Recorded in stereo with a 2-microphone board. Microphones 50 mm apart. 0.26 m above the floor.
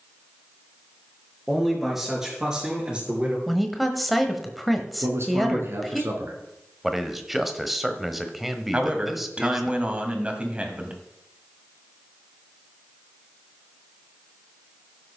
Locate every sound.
1.5 s a man speaking: centre (ahead or behind), 5 m; by 3.4 s 25° right (ahead or behind), 5 m
3.5 s a woman speaking: centre (ahead or behind), 1.3 m
5.0 s a man speaking: 60° right (ahead or behind), 2.5 m
6.8 s a man speaking: 5° right (ahead or behind), 1.0 m
8.7 s a man speaking: 25° right (ahead or behind), 1.9 m